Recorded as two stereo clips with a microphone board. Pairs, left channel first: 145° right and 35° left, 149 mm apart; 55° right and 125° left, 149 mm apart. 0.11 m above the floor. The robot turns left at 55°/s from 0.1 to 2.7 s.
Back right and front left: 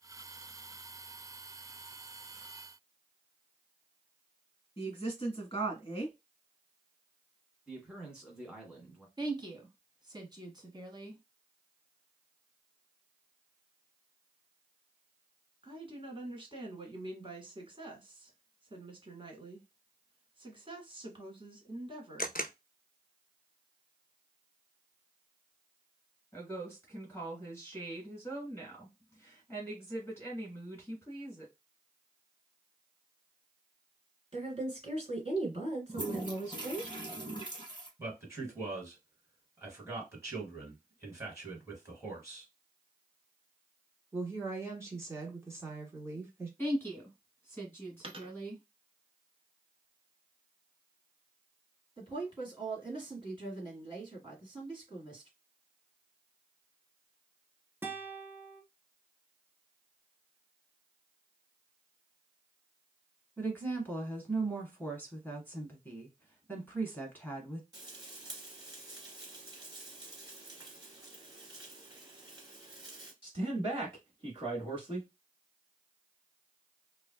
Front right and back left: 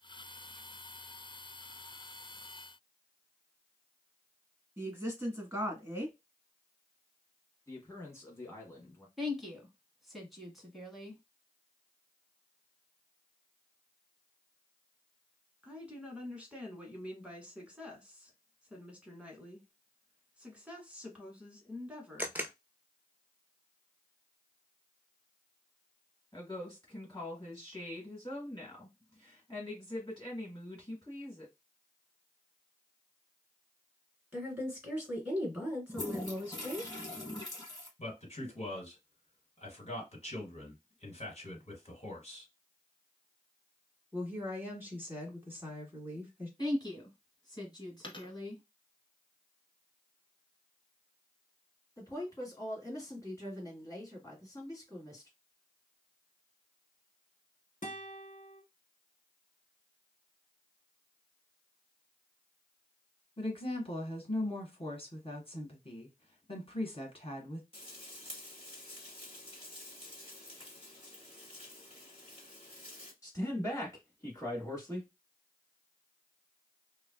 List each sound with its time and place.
4.8 s a woman speaking: 170° right, 1.3 m
7.7 s a man speaking: 35° right, 1.1 m
9.2 s a woman speaking: 35° left, 1.1 m
15.6 s a woman speaking: 50° left, 1.3 m
22.2 s a camera shutter: 155° right, 0.5 m
26.3 s a woman speaking: 80° right, 1.6 m
34.3 s a woman speaking: 45° left, 2 m
35.9 s a toilet flushing: 105° right, 1.5 m
38.0 s a man speaking: 30° right, 1.8 m
44.1 s a woman speaking: 70° left, 1.3 m
46.6 s a woman speaking: 85° right, 1.9 m
48.0 s a dropped coin: 5° right, 1.0 m
52.0 s a woman speaking: straight ahead, 1.9 m
57.8 s a guitar: 40° right, 0.8 m
63.4 s a woman speaking: 75° right, 1.3 m
67.7 s frying: 20° right, 1.7 m
73.2 s a man speaking: 5° left, 1.6 m